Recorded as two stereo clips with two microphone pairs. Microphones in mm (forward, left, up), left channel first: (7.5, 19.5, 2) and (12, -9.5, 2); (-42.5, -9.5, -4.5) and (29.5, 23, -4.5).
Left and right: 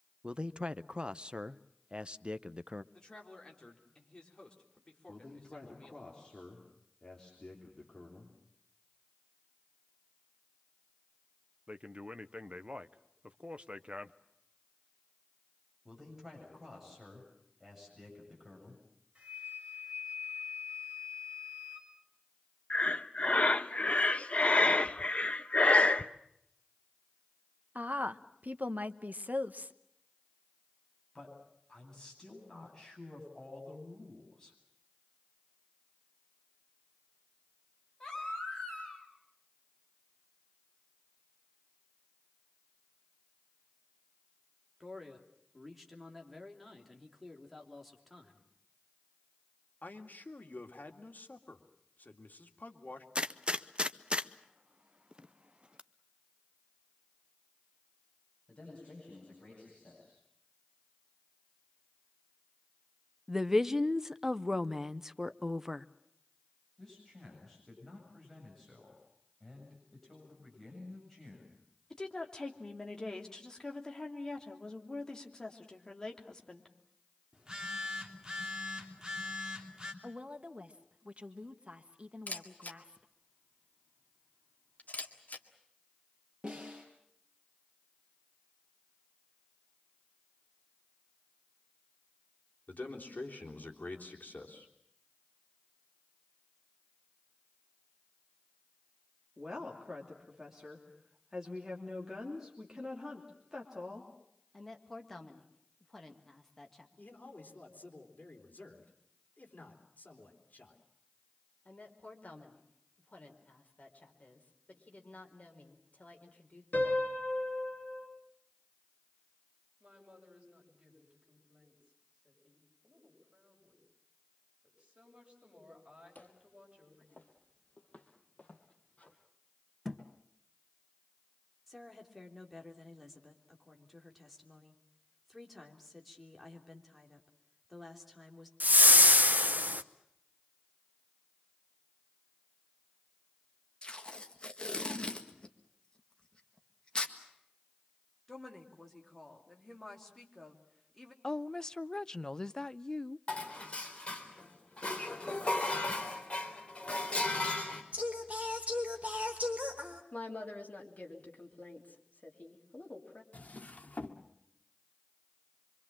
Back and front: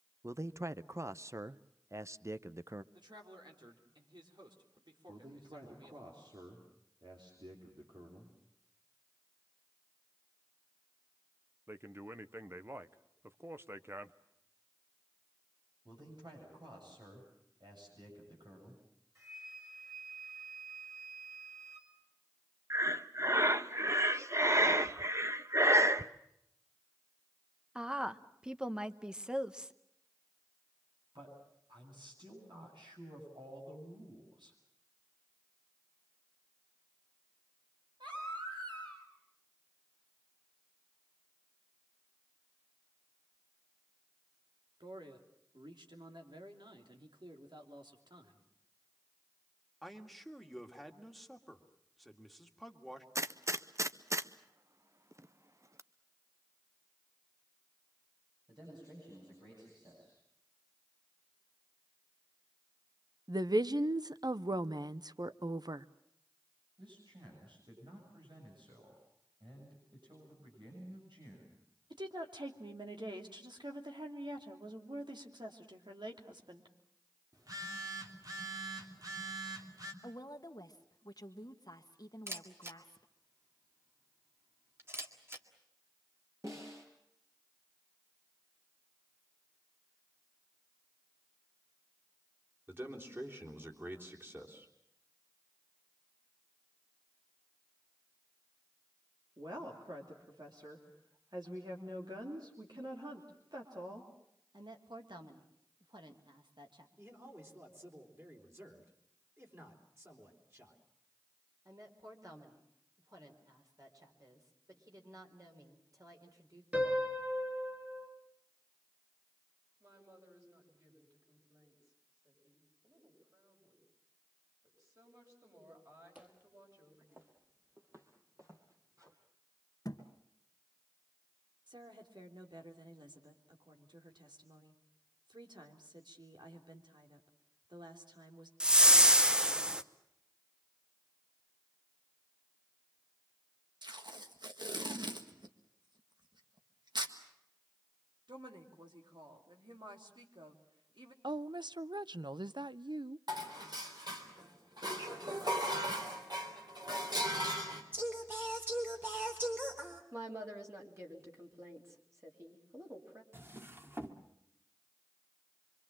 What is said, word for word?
Will they try to cross, sir? Asked Dick of the colonel. The traveler entered, and his host put before him his second meal. Will they try to cross, sir? Asked Dick of the colonel. They can do anything they like. Of course they can. Will they try to cross, sir? Asked Dick of the colonel. Ah, people might be sylphs. But I'm still not sure of all the rules. Doria reached him on that very night, and he cleared without loss of time. I am sure you have had no supper, said Missus Pugwash. The demonstration was a great success. The visions of romance were over. This chance did not present itself, and until the beginning of June. It did not take me many days to discover that Henrietta was a worthy successor to her late husband. A will-o'-the-wisp which eludes us even where we grasp. The demonstration was a great success. Well, cried the professor, as we have no guns, we cannot hunt, that's all. And that poor Dummon. What an ass that chap. He had always thought Sybil very reserved, if not somewhat shy. I met poor Dummon. What an ass that chap is. But he did not know me till I introduced him. My mother is not given to complaints, said he, a little proudly. But so much the more I have to watch over you. Sarah had fared no better than Elizabeth, according to her testimony. Three times, said she, I have been tied up. The last time was... Dominic was he called, and him I speak of, even... Oh, Mister Reginald, is that you? Jingle bells, jingle bells, jingle all. My mother is not given to complaints, said he, a little proud.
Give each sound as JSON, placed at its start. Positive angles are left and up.
{"t": 0.2, "sound": "a man speaking", "azimuth_deg": -25, "distance_m": 0.5}
{"t": 2.9, "sound": "a man speaking", "azimuth_deg": 40, "distance_m": 3.5}
{"t": 5.1, "sound": "a man speaking", "azimuth_deg": 35, "distance_m": 4.0}
{"t": 11.7, "sound": "a man speaking", "azimuth_deg": -30, "distance_m": 0.9}
{"t": 15.8, "sound": "a man speaking", "azimuth_deg": 0, "distance_m": 8.5}
{"t": 19.1, "sound": "a flute", "azimuth_deg": -25, "distance_m": 5.5}
{"t": 22.7, "sound": "breathing", "azimuth_deg": 65, "distance_m": 0.8}
{"t": 27.8, "sound": "a woman speaking", "azimuth_deg": -55, "distance_m": 0.9}
{"t": 31.1, "sound": "a man speaking", "azimuth_deg": 30, "distance_m": 8.5}
{"t": 38.0, "sound": "a baby crying", "azimuth_deg": 30, "distance_m": 6.0}
{"t": 44.8, "sound": "a man speaking", "azimuth_deg": 10, "distance_m": 3.0}
{"t": 49.8, "sound": "a man speaking", "azimuth_deg": 115, "distance_m": 2.0}
{"t": 53.1, "sound": "a gunshot", "azimuth_deg": -25, "distance_m": 0.6}
{"t": 58.5, "sound": "a man speaking", "azimuth_deg": 45, "distance_m": 9.0}
{"t": 63.3, "sound": "a woman speaking", "azimuth_deg": 0, "distance_m": 0.6}
{"t": 66.8, "sound": "a man speaking", "azimuth_deg": 20, "distance_m": 7.5}
{"t": 71.9, "sound": "a woman speaking", "azimuth_deg": 35, "distance_m": 3.0}
{"t": 77.3, "sound": "a phone buzzing", "azimuth_deg": -15, "distance_m": 3.0}
{"t": 80.0, "sound": "a woman speaking", "azimuth_deg": -125, "distance_m": 1.5}
{"t": 82.3, "sound": "a camera shutter", "azimuth_deg": 80, "distance_m": 1.9}
{"t": 86.4, "sound": "a snare drum", "azimuth_deg": -20, "distance_m": 4.5}
{"t": 92.7, "sound": "a man speaking", "azimuth_deg": 85, "distance_m": 3.5}
{"t": 99.4, "sound": "a woman speaking", "azimuth_deg": -5, "distance_m": 3.0}
{"t": 104.5, "sound": "a woman speaking", "azimuth_deg": 20, "distance_m": 2.5}
{"t": 107.0, "sound": "a man speaking", "azimuth_deg": 80, "distance_m": 4.0}
{"t": 111.7, "sound": "a woman speaking", "azimuth_deg": 65, "distance_m": 4.0}
{"t": 116.7, "sound": "a piano", "azimuth_deg": 95, "distance_m": 4.0}
{"t": 119.8, "sound": "a woman speaking", "azimuth_deg": -20, "distance_m": 8.5}
{"t": 126.2, "sound": "footsteps", "azimuth_deg": 95, "distance_m": 2.5}
{"t": 129.8, "sound": "a thud", "azimuth_deg": 180, "distance_m": 2.0}
{"t": 131.7, "sound": "a woman speaking", "azimuth_deg": 10, "distance_m": 3.0}
{"t": 138.6, "sound": "a whoosh", "azimuth_deg": -55, "distance_m": 0.8}
{"t": 143.8, "sound": "tape being pulled", "azimuth_deg": 45, "distance_m": 1.8}
{"t": 148.3, "sound": "a woman speaking", "azimuth_deg": 20, "distance_m": 3.5}
{"t": 151.2, "sound": "a woman speaking", "azimuth_deg": 35, "distance_m": 0.5}
{"t": 153.3, "sound": "dishes clattering", "azimuth_deg": 50, "distance_m": 4.0}
{"t": 157.9, "sound": "singing", "azimuth_deg": -40, "distance_m": 3.0}
{"t": 160.1, "sound": "a woman speaking", "azimuth_deg": 75, "distance_m": 3.5}
{"t": 163.3, "sound": "a drawer", "azimuth_deg": 80, "distance_m": 1.5}